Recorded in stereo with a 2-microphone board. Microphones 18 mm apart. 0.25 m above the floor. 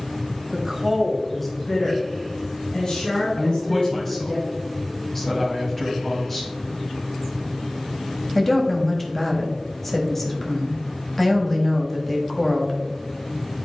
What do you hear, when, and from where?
0.5 s a woman speaking: 35° right (ahead or behind), 1.5 m; by 4.4 s 70° left (ahead or behind), 4 m
3.4 s a man speaking: 10° left (ahead or behind), 1.9 m
8.3 s a woman speaking: 15° left (ahead or behind), 1.4 m